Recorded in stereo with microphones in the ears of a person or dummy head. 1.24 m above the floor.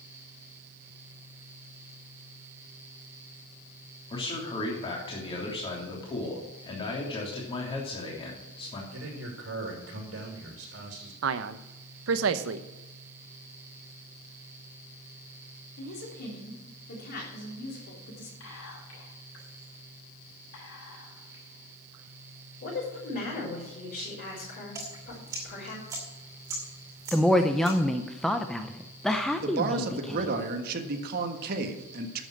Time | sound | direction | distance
4.1 | a man speaking | 30° left (ahead or behind) | 3 m
8.9 | a man speaking | 75° right (ahead or behind) | 2.5 m
11.2 | a man speaking | 75° right (ahead or behind) | 0.8 m
15.8 | a woman speaking | 55° left (ahead or behind) | 3.5 m
18.4 | whispering | 75° left (ahead or behind) | 6.5 m
22.6 | a woman speaking | 50° left (ahead or behind) | 5 m
24.8 | dripping | 15° right (ahead or behind) | 2.5 m
27.1 | a woman speaking | centre (ahead or behind) | 0.6 m
29.4 | a man speaking | 60° right (ahead or behind) | 1.6 m